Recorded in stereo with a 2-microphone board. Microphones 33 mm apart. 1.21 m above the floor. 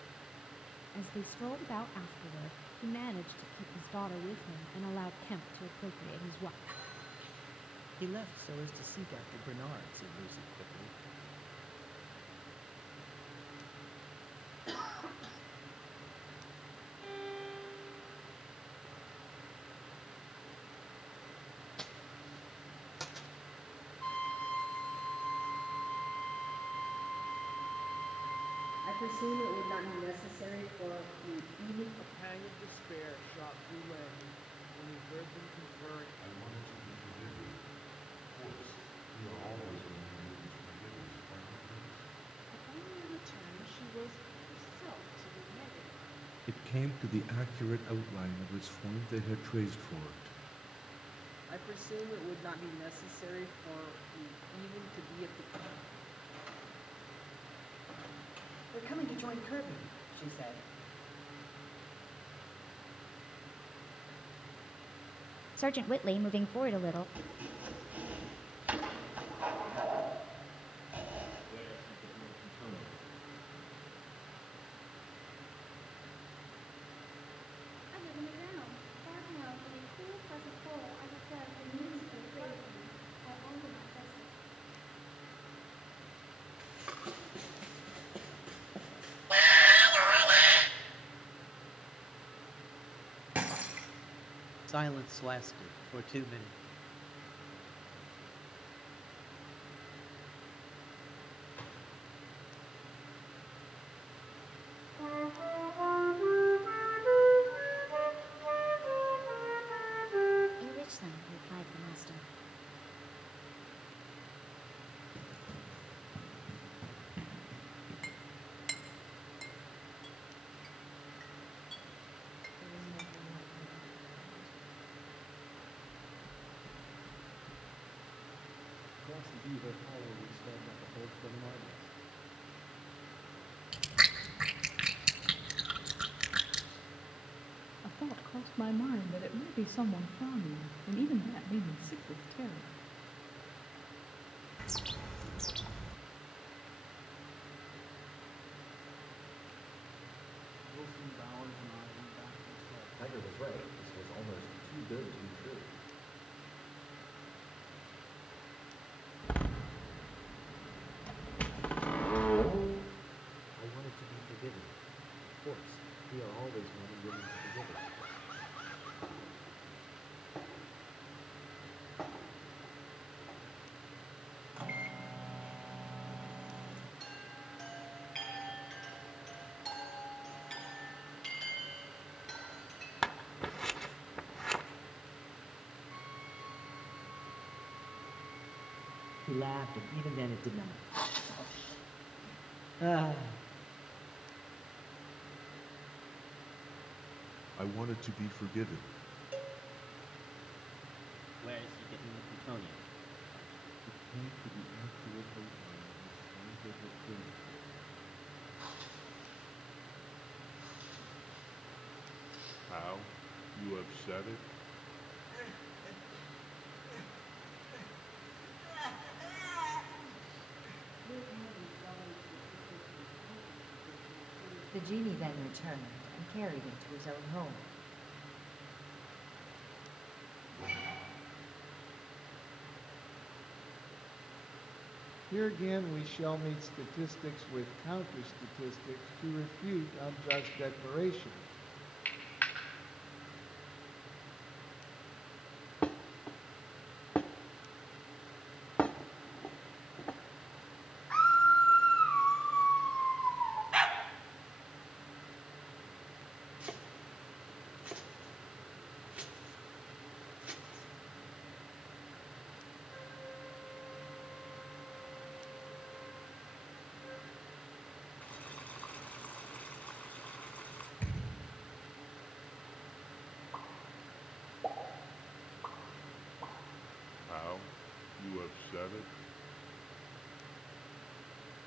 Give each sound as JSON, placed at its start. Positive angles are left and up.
{"t": 0.9, "sound": "a woman speaking", "side_deg": 60, "distance_m": 0.6}
{"t": 6.6, "sound": "a bell", "side_deg": -75, "distance_m": 9.5}
{"t": 8.0, "sound": "a man speaking", "side_deg": -75, "distance_m": 0.6}
{"t": 14.7, "sound": "a cough", "side_deg": -5, "distance_m": 0.6}
{"t": 17.0, "sound": "a violin", "side_deg": -15, "distance_m": 0.7}
{"t": 21.8, "sound": "footsteps", "side_deg": 15, "distance_m": 1.6}
{"t": 24.0, "sound": "a trumpet", "side_deg": 40, "distance_m": 4.5}
{"t": 28.8, "sound": "a woman speaking", "side_deg": -85, "distance_m": 2.5}
{"t": 32.0, "sound": "a woman speaking", "side_deg": 65, "distance_m": 1.0}
{"t": 36.2, "sound": "a man speaking", "side_deg": 50, "distance_m": 7.5}
{"t": 42.5, "sound": "a woman speaking", "side_deg": -20, "distance_m": 2.5}
{"t": 46.5, "sound": "a man speaking", "side_deg": -5, "distance_m": 0.9}
{"t": 51.5, "sound": "a woman speaking", "side_deg": -45, "distance_m": 1.1}
{"t": 55.5, "sound": "a clunk", "side_deg": -50, "distance_m": 6.0}
{"t": 58.7, "sound": "a man speaking", "side_deg": 80, "distance_m": 2.5}
{"t": 65.6, "sound": "a woman speaking", "side_deg": 45, "distance_m": 0.5}
{"t": 67.2, "sound": "chopping", "side_deg": -70, "distance_m": 6.0}
{"t": 71.5, "sound": "a man speaking", "side_deg": 0, "distance_m": 9.5}
{"t": 77.9, "sound": "a woman speaking", "side_deg": -85, "distance_m": 3.0}
{"t": 81.5, "sound": "a woman speaking", "side_deg": 50, "distance_m": 3.0}
{"t": 86.6, "sound": "running footsteps", "side_deg": -60, "distance_m": 7.0}
{"t": 89.3, "sound": "a shout", "side_deg": -70, "distance_m": 1.2}
{"t": 93.3, "sound": "breaking glass", "side_deg": -70, "distance_m": 3.5}
{"t": 94.7, "sound": "a man speaking", "side_deg": 25, "distance_m": 0.5}
{"t": 101.5, "sound": "a gunshot", "side_deg": 65, "distance_m": 4.0}
{"t": 105.0, "sound": "a flute", "side_deg": -50, "distance_m": 2.0}
{"t": 110.6, "sound": "a woman speaking", "side_deg": -35, "distance_m": 1.2}
{"t": 115.2, "sound": "running footsteps", "side_deg": -65, "distance_m": 3.5}
{"t": 118.0, "sound": "a clink", "side_deg": 5, "distance_m": 1.3}
{"t": 122.6, "sound": "a woman speaking", "side_deg": -20, "distance_m": 4.5}
{"t": 125.8, "sound": "knocking", "side_deg": -50, "distance_m": 9.0}
{"t": 129.0, "sound": "a man speaking", "side_deg": -40, "distance_m": 2.0}
{"t": 133.7, "sound": "chewing", "side_deg": -25, "distance_m": 1.1}
{"t": 137.8, "sound": "a woman speaking", "side_deg": 65, "distance_m": 1.2}
{"t": 144.6, "sound": "a bird", "side_deg": 15, "distance_m": 0.9}
{"t": 150.7, "sound": "a man speaking", "side_deg": -80, "distance_m": 1.8}
{"t": 153.0, "sound": "a man speaking", "side_deg": 70, "distance_m": 2.5}
{"t": 159.2, "sound": "a door slam", "side_deg": 50, "distance_m": 1.1}
{"t": 163.6, "sound": "a man speaking", "side_deg": 60, "distance_m": 1.2}
{"t": 167.0, "sound": "laughter", "side_deg": 70, "distance_m": 2.0}
{"t": 169.0, "sound": "dishes clattering", "side_deg": -5, "distance_m": 4.0}
{"t": 174.6, "sound": "a microwave", "side_deg": -50, "distance_m": 0.8}
{"t": 177.0, "sound": "a chime", "side_deg": 5, "distance_m": 10.0}
{"t": 183.0, "sound": "scissors", "side_deg": 10, "distance_m": 0.8}
{"t": 185.9, "sound": "a trumpet", "side_deg": -65, "distance_m": 3.5}
{"t": 189.3, "sound": "a man speaking", "side_deg": -75, "distance_m": 1.2}
{"t": 190.9, "sound": "breathing", "side_deg": 50, "distance_m": 1.2}
{"t": 192.8, "sound": "laughter", "side_deg": 30, "distance_m": 1.1}
{"t": 197.6, "sound": "a man speaking", "side_deg": 20, "distance_m": 0.8}
{"t": 199.3, "sound": "a cowbell", "side_deg": -60, "distance_m": 2.0}
{"t": 201.4, "sound": "a man speaking", "side_deg": -40, "distance_m": 0.8}
{"t": 203.9, "sound": "a man speaking", "side_deg": -30, "distance_m": 1.5}
{"t": 208.6, "sound": "breathing", "side_deg": -80, "distance_m": 5.0}
{"t": 212.7, "sound": "a man speaking", "side_deg": 30, "distance_m": 0.7}
{"t": 215.3, "sound": "crying", "side_deg": -10, "distance_m": 2.5}
{"t": 221.1, "sound": "a man speaking", "side_deg": -55, "distance_m": 2.5}
{"t": 224.7, "sound": "a woman speaking", "side_deg": -75, "distance_m": 1.5}
{"t": 230.5, "sound": "a guitar", "side_deg": -55, "distance_m": 10.0}
{"t": 235.3, "sound": "a man speaking", "side_deg": 20, "distance_m": 1.1}
{"t": 240.3, "sound": "cutlery clinking", "side_deg": 65, "distance_m": 4.0}
{"t": 245.8, "sound": "dishes clattering", "side_deg": 40, "distance_m": 0.6}
{"t": 251.1, "sound": "a scream", "side_deg": 35, "distance_m": 1.2}
{"t": 253.7, "sound": "a dog barking", "side_deg": -30, "distance_m": 1.6}
{"t": 256.6, "sound": "chopping", "side_deg": -55, "distance_m": 2.5}
{"t": 262.9, "sound": "a flute", "side_deg": 40, "distance_m": 6.0}
{"t": 268.2, "sound": "boiling", "side_deg": 60, "distance_m": 2.5}
{"t": 271.0, "sound": "a thud", "side_deg": 60, "distance_m": 8.0}
{"t": 273.5, "sound": "a pop", "side_deg": -30, "distance_m": 4.5}
{"t": 277.3, "sound": "a man speaking", "side_deg": 55, "distance_m": 0.5}